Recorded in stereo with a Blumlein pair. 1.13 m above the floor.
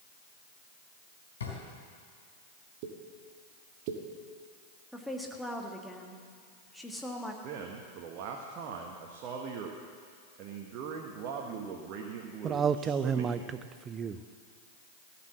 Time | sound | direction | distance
1.4 | a drawer | 65° left | 3.5 m
2.8 | a pop | 45° right | 1.4 m
4.9 | a woman speaking | straight ahead | 1.7 m
7.4 | a man speaking | 40° right | 1.2 m
12.4 | a man speaking | 25° right | 0.5 m